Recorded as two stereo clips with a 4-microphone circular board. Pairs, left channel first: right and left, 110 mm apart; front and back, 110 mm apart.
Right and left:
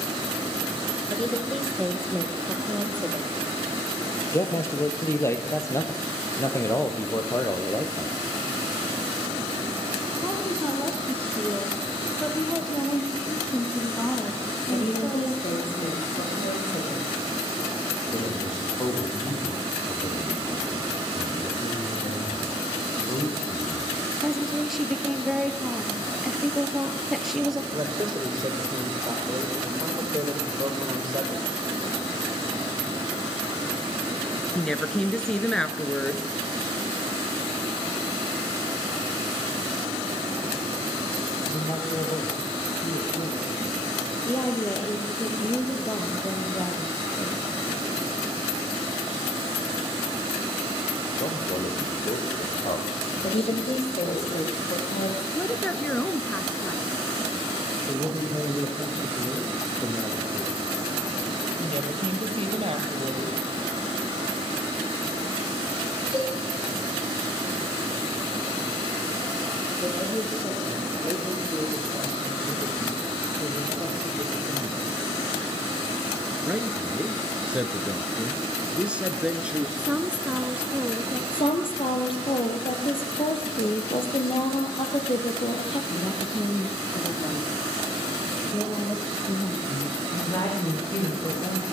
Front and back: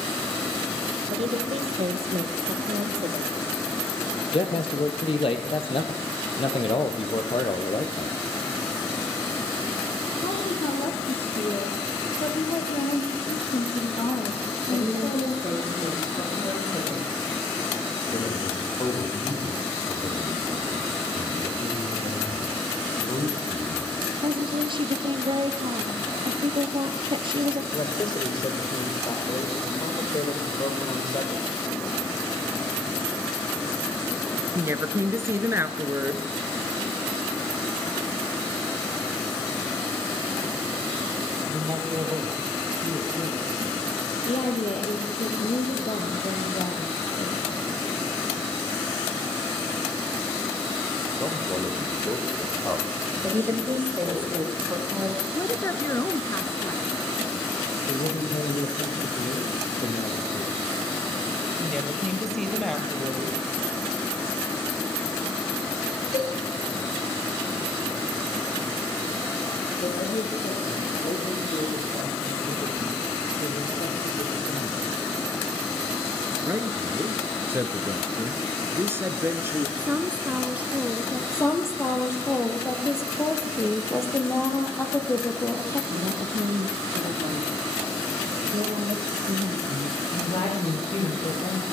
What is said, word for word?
How do the police force make such an accident? Jeff has to work pretty late. That's nothing. Nothing at all if you work hard all your lifetime. How is how lucky he is? But he has no insistence in life. And he always goes through what he does to him. As the day she became very calm, and people thought that she was a... Electricity said the human operation was complicated and broken on second. He never came to see them afterward. The idea is to take music gone during the driving. But even these days were called... What about your own past life? They wouldn't tell you what happened to you. He never came to see them afterward. Frankly, said the doctor, this adventure... Some scholars hold that some scholars hold that this first speed was the normal of the biblical covenant of man.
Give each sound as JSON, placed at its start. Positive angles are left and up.
{"t": 1.1, "sound": "a woman speaking", "azimuth_deg": -175, "distance_m": 3.0}
{"t": 4.3, "sound": "a man speaking", "azimuth_deg": -30, "distance_m": 2.5}
{"t": 10.2, "sound": "a woman speaking", "azimuth_deg": -15, "distance_m": 3.0}
{"t": 14.7, "sound": "a woman speaking", "azimuth_deg": -55, "distance_m": 8.5}
{"t": 18.1, "sound": "a man speaking", "azimuth_deg": -35, "distance_m": 8.0}
{"t": 24.2, "sound": "a woman speaking", "azimuth_deg": 175, "distance_m": 2.5}
{"t": 27.7, "sound": "a man speaking", "azimuth_deg": 40, "distance_m": 5.5}
{"t": 34.5, "sound": "a woman speaking", "azimuth_deg": -165, "distance_m": 1.4}
{"t": 41.5, "sound": "a man speaking", "azimuth_deg": -115, "distance_m": 6.0}
{"t": 44.2, "sound": "a woman speaking", "azimuth_deg": -20, "distance_m": 3.0}
{"t": 51.2, "sound": "a man speaking", "azimuth_deg": -70, "distance_m": 4.5}
{"t": 53.2, "sound": "a woman speaking", "azimuth_deg": -105, "distance_m": 7.0}
{"t": 55.3, "sound": "a woman speaking", "azimuth_deg": -30, "distance_m": 1.2}
{"t": 57.9, "sound": "a man speaking", "azimuth_deg": 15, "distance_m": 4.0}
{"t": 61.6, "sound": "a woman speaking", "azimuth_deg": 90, "distance_m": 3.0}
{"t": 66.1, "sound": "a man speaking", "azimuth_deg": 10, "distance_m": 9.0}
{"t": 69.8, "sound": "a man speaking", "azimuth_deg": 5, "distance_m": 4.5}
{"t": 76.5, "sound": "a man speaking", "azimuth_deg": 155, "distance_m": 1.5}
{"t": 79.8, "sound": "a woman speaking", "azimuth_deg": 130, "distance_m": 1.2}
{"t": 81.3, "sound": "a woman speaking", "azimuth_deg": -65, "distance_m": 3.5}
{"t": 85.9, "sound": "a woman speaking", "azimuth_deg": -145, "distance_m": 4.0}
{"t": 90.1, "sound": "a woman speaking", "azimuth_deg": -30, "distance_m": 10.0}